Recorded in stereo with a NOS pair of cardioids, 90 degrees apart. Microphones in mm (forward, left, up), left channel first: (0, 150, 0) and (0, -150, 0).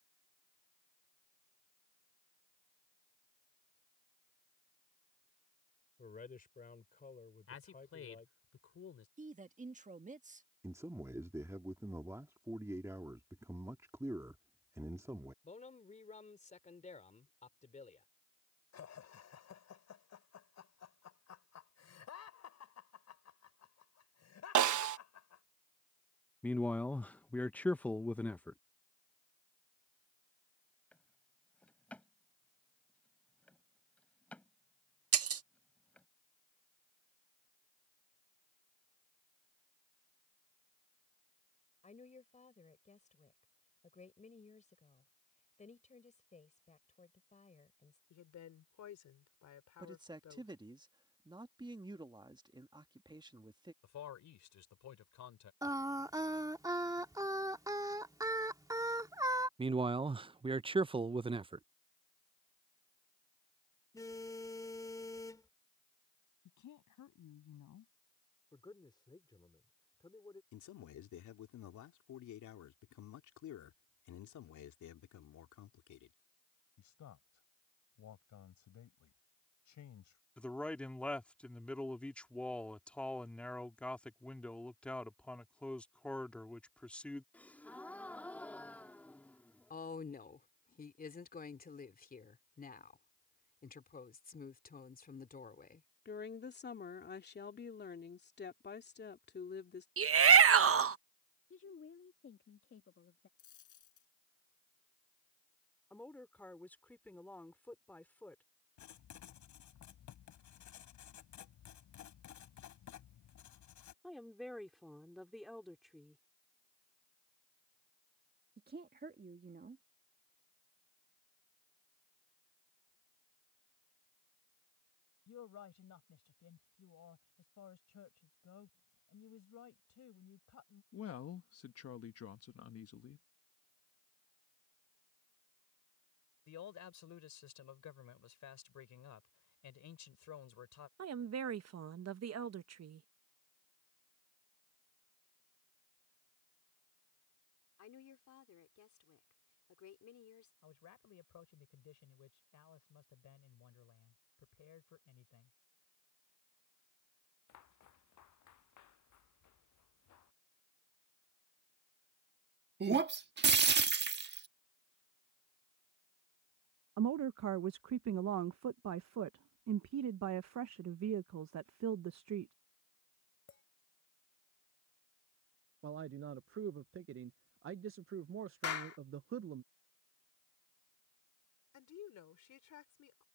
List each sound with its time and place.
6.0 s a man speaking: 25° left
7.5 s a man speaking: 45° left
9.2 s a man speaking: 25° right
10.6 s a man speaking: 10° right
15.4 s a man speaking: 25° left
18.7 s laughter: 55° left
24.6 s a snare drum: 65° right
26.4 s a man speaking: 5° left
30.9 s a drawer: 5° left
35.1 s breaking glass: 50° right
41.8 s a woman speaking: 25° left
48.1 s a woman speaking: 65° left
49.8 s a man speaking: 15° right
53.8 s a man speaking: 65° left
55.6 s singing: 10° right
59.6 s a man speaking: 15° right
63.9 s a phone buzzing: 10° left
66.5 s a woman speaking: 70° left
68.5 s a man speaking: 15° left
70.5 s a man speaking: 65° left
76.8 s a man speaking: 60° left
80.4 s a man speaking: 5° left
87.3 s a gasp: 5° left
89.7 s a woman speaking: 30° left
96.0 s a woman speaking: 35° left
100.0 s a shout: 45° right
101.5 s a woman speaking: 40° left
103.4 s a dropped coin: 70° left
105.9 s a woman speaking: 5° left
108.8 s writing: 65° left
114.0 s a woman speaking: straight ahead
118.6 s a woman speaking: 30° right
125.3 s a woman speaking: 60° left
130.9 s a woman speaking: 50° left
136.5 s a man speaking: 65° left
141.0 s a woman speaking: 55° right
147.8 s a woman speaking: 65° left
150.6 s a man speaking: 70° left
157.5 s footsteps: 70° left
162.8 s breaking glass: 35° right
167.0 s a woman speaking: 60° right
173.5 s a clink: 45° left
175.8 s a man speaking: 40° right
178.6 s a clap: 50° left
181.7 s a woman speaking: 65° left